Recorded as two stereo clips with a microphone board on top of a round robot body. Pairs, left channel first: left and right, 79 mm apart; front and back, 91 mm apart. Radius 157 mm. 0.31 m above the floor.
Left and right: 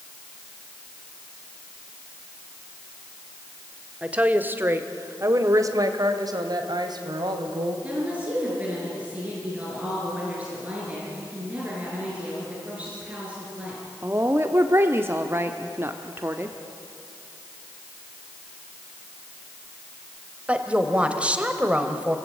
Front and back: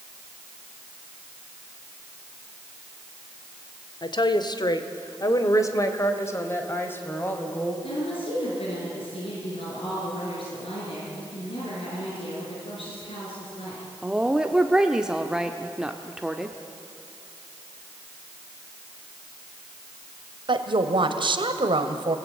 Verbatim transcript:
I tell you straight, I wouldn't risk my carcass on that ice for all the gold. Now, unless you have been under the sea and beheld all the wonders that lie there, you can never have an idea what the Frosh's palace is like. Oh, it were Brayley's all right, if not retorted. But you'll want a chaperone for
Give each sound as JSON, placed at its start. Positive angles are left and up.
{"t": 4.0, "sound": "a woman speaking", "azimuth_deg": -15, "distance_m": 1.6}
{"t": 7.8, "sound": "a woman speaking", "azimuth_deg": -15, "distance_m": 6.5}
{"t": 14.0, "sound": "a woman speaking", "azimuth_deg": -105, "distance_m": 1.3}
{"t": 20.5, "sound": "a woman speaking", "azimuth_deg": -165, "distance_m": 1.9}